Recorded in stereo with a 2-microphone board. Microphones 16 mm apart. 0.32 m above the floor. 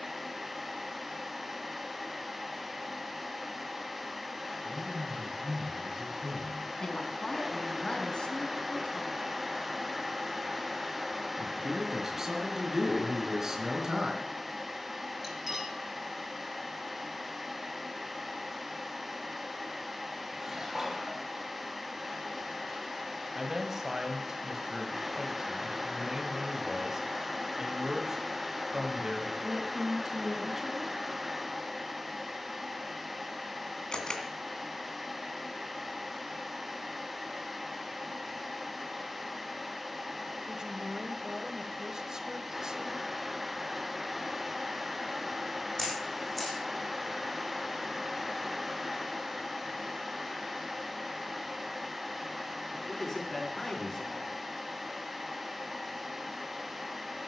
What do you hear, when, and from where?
4.7 s a man speaking: 55° right (ahead or behind), 3 m
6.8 s a woman speaking: 65° left (ahead or behind), 3.5 m
11.4 s a man speaking: 30° right (ahead or behind), 3.5 m
15.2 s cutlery clinking: 15° right (ahead or behind), 3.5 m
20.3 s a splash: 25° right (ahead or behind), 4 m
23.4 s a man speaking: 30° right (ahead or behind), 2.5 m
29.4 s a woman speaking: 30° right (ahead or behind), 3.5 m
33.9 s a camera shutter: 50° left (ahead or behind), 2 m
40.5 s a woman speaking: 40° right (ahead or behind), 1.6 m
45.8 s a camera shutter: centre (ahead or behind), 6 m
52.7 s a man speaking: 20° left (ahead or behind), 5 m